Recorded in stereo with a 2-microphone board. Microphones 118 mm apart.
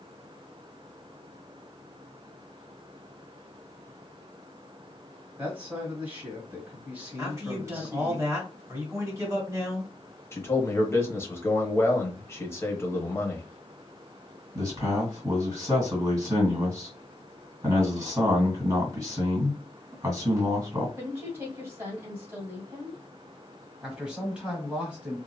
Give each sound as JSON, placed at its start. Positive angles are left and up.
{"t": 5.4, "sound": "a man speaking", "side_deg": -15, "distance_m": 1.9}
{"t": 7.2, "sound": "a man speaking", "side_deg": -30, "distance_m": 1.7}
{"t": 10.3, "sound": "a man speaking", "side_deg": 20, "distance_m": 0.9}
{"t": 14.6, "sound": "a man speaking", "side_deg": -25, "distance_m": 2.0}
{"t": 21.0, "sound": "a woman speaking", "side_deg": -20, "distance_m": 1.8}
{"t": 23.8, "sound": "a man speaking", "side_deg": -10, "distance_m": 1.4}